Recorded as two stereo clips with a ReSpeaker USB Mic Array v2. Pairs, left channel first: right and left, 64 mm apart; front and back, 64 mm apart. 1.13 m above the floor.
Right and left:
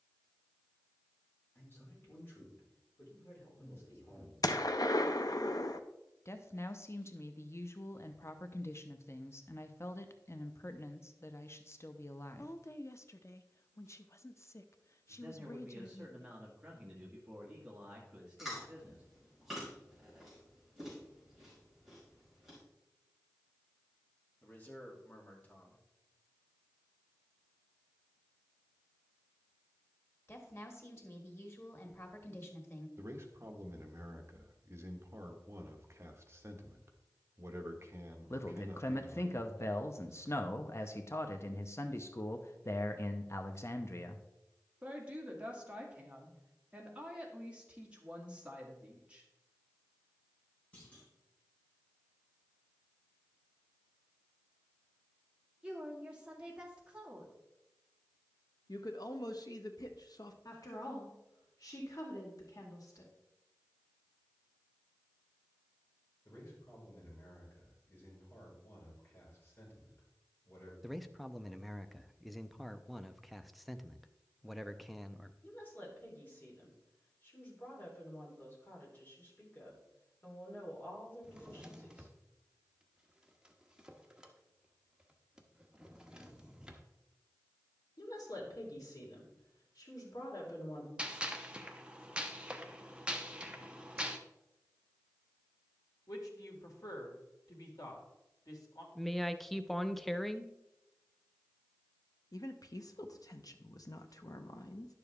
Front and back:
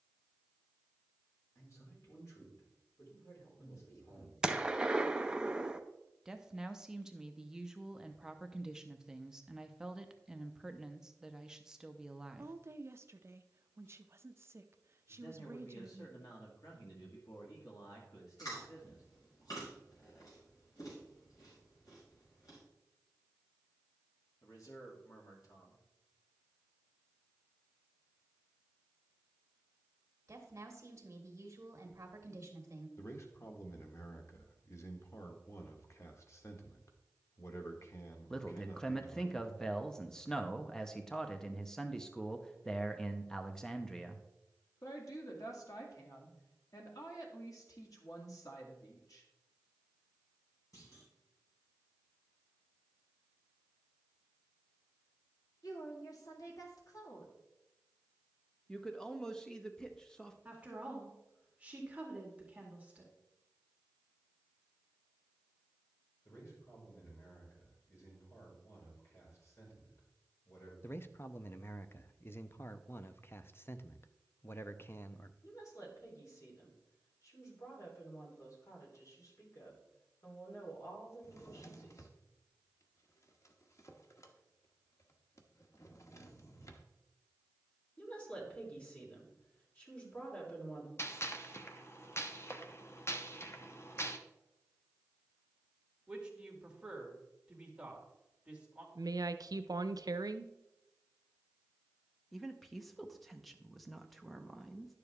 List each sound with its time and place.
1.6 s a man speaking: 35° right, 4.5 m
4.4 s a gunshot: 105° right, 0.6 m
6.2 s a woman speaking: 105° right, 0.7 m
12.4 s a woman speaking: 135° right, 0.7 m
15.1 s a man speaking: 20° left, 1.9 m
18.4 s chewing: 5° left, 5 m
24.4 s a man speaking: 30° right, 2.5 m
30.3 s a woman speaking: 140° right, 1.7 m
33.0 s a man speaking: 40° left, 1.3 m
38.3 s a man speaking: 75° right, 0.7 m
44.8 s a woman speaking: 20° left, 2 m
50.7 s a clunk: 20° right, 4 m
55.6 s a woman speaking: 15° left, 2 m
58.7 s a man speaking: 80° right, 1.1 m
60.5 s a woman speaking: 110° right, 1.9 m
66.2 s a man speaking: 35° right, 4.5 m
70.8 s a man speaking: straight ahead, 0.5 m
75.4 s a woman speaking: 30° right, 3 m
81.2 s a drawer: 15° left, 0.9 m
88.0 s a woman speaking: 70° right, 3 m
91.0 s a gunshot: 20° left, 0.8 m
96.1 s a man speaking: 105° right, 2 m
99.0 s a woman speaking: 175° right, 0.6 m
102.3 s a woman speaking: 90° right, 0.9 m